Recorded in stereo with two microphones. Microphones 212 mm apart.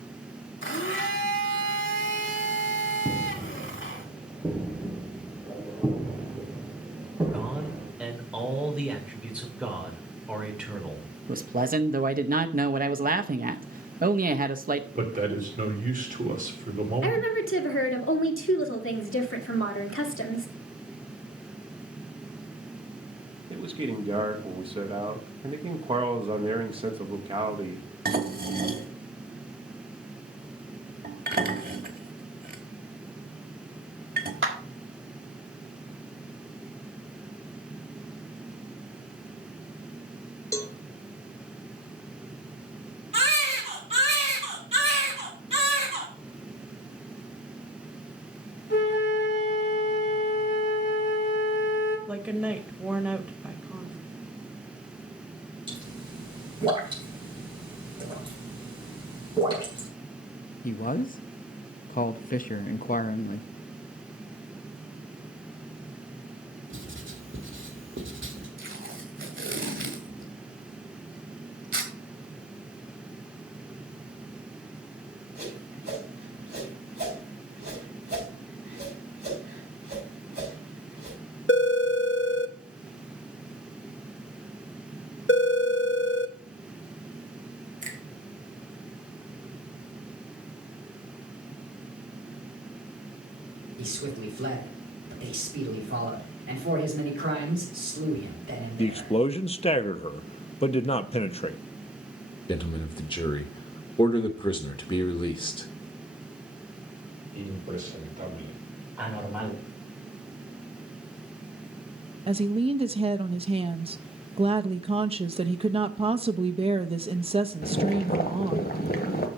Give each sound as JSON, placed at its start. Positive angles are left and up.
{"t": 0.6, "sound": "a blender", "side_deg": 65, "distance_m": 1.7}
{"t": 3.0, "sound": "footsteps", "side_deg": 0, "distance_m": 2.5}
{"t": 7.3, "sound": "a man speaking", "side_deg": -5, "distance_m": 2.5}
{"t": 11.3, "sound": "a man speaking", "side_deg": -40, "distance_m": 0.8}
{"t": 14.9, "sound": "a man speaking", "side_deg": -40, "distance_m": 2.5}
{"t": 17.0, "sound": "a woman speaking", "side_deg": 75, "distance_m": 1.9}
{"t": 23.5, "sound": "a man speaking", "side_deg": -25, "distance_m": 1.0}
{"t": 28.1, "sound": "dishes clattering", "side_deg": -45, "distance_m": 1.2}
{"t": 34.4, "sound": "a clap", "side_deg": -70, "distance_m": 2.5}
{"t": 40.5, "sound": "a cowbell", "side_deg": 15, "distance_m": 0.6}
{"t": 43.1, "sound": "a baby crying", "side_deg": -30, "distance_m": 5.5}
{"t": 48.7, "sound": "a flute", "side_deg": 55, "distance_m": 2.0}
{"t": 52.1, "sound": "a woman speaking", "side_deg": -10, "distance_m": 1.1}
{"t": 55.7, "sound": "a pop", "side_deg": -20, "distance_m": 4.5}
{"t": 60.6, "sound": "a man speaking", "side_deg": 40, "distance_m": 0.5}
{"t": 66.7, "sound": "writing", "side_deg": -65, "distance_m": 2.0}
{"t": 68.6, "sound": "tape being pulled", "side_deg": -70, "distance_m": 2.0}
{"t": 75.3, "sound": "a whoosh", "side_deg": -50, "distance_m": 6.0}
{"t": 81.5, "sound": "a phone ringing", "side_deg": 65, "distance_m": 0.7}
{"t": 87.8, "sound": "a finger snap", "side_deg": -35, "distance_m": 1.8}
{"t": 93.8, "sound": "a man speaking", "side_deg": -75, "distance_m": 4.5}
{"t": 98.8, "sound": "a man speaking", "side_deg": 30, "distance_m": 0.6}
{"t": 102.5, "sound": "a man speaking", "side_deg": 25, "distance_m": 0.9}
{"t": 107.3, "sound": "a man speaking", "side_deg": -35, "distance_m": 3.0}
{"t": 109.0, "sound": "a man speaking", "side_deg": -10, "distance_m": 3.5}
{"t": 112.3, "sound": "a woman speaking", "side_deg": -25, "distance_m": 0.6}
{"t": 117.6, "sound": "boiling", "side_deg": 45, "distance_m": 1.0}